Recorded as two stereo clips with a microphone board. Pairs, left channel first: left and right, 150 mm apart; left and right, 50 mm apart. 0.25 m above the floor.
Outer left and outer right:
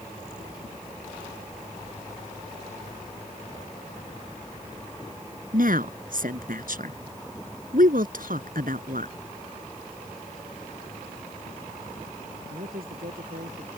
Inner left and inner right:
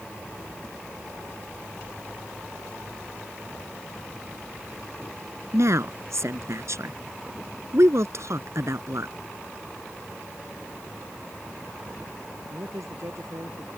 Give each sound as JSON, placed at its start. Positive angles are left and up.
{"t": 5.5, "sound": "a woman speaking", "side_deg": -70}
{"t": 12.5, "sound": "a man speaking", "side_deg": -75}